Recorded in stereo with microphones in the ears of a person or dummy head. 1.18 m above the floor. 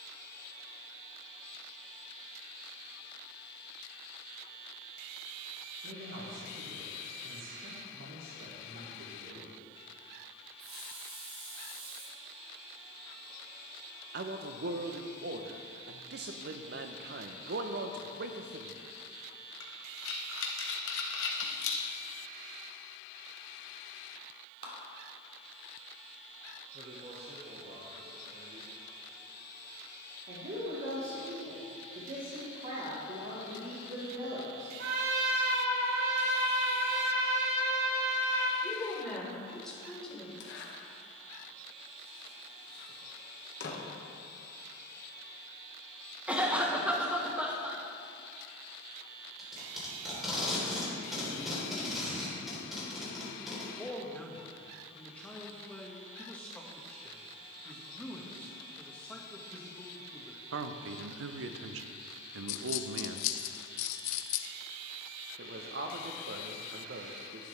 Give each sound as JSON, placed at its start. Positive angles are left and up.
{"t": 5.8, "sound": "a man speaking", "side_deg": -60, "distance_m": 2.5}
{"t": 10.6, "sound": "a hiss", "side_deg": -35, "distance_m": 2.5}
{"t": 14.1, "sound": "a man speaking", "side_deg": -55, "distance_m": 0.7}
{"t": 19.6, "sound": "breathing", "side_deg": 75, "distance_m": 1.2}
{"t": 24.6, "sound": "a clap", "side_deg": -60, "distance_m": 2.0}
{"t": 26.7, "sound": "a man speaking", "side_deg": -35, "distance_m": 1.0}
{"t": 30.3, "sound": "a woman speaking", "side_deg": -45, "distance_m": 1.9}
{"t": 34.8, "sound": "a trumpet", "side_deg": -65, "distance_m": 2.0}
{"t": 38.6, "sound": "a woman speaking", "side_deg": 5, "distance_m": 3.5}
{"t": 40.4, "sound": "a zipper", "side_deg": 60, "distance_m": 1.4}
{"t": 46.3, "sound": "a cough", "side_deg": -10, "distance_m": 1.3}
{"t": 49.4, "sound": "tape being pulled", "side_deg": -5, "distance_m": 3.5}
{"t": 53.8, "sound": "a man speaking", "side_deg": 10, "distance_m": 1.5}
{"t": 60.5, "sound": "a man speaking", "side_deg": -85, "distance_m": 0.7}
{"t": 62.5, "sound": "a dropped coin", "side_deg": 50, "distance_m": 0.7}
{"t": 65.4, "sound": "a man speaking", "side_deg": -55, "distance_m": 0.9}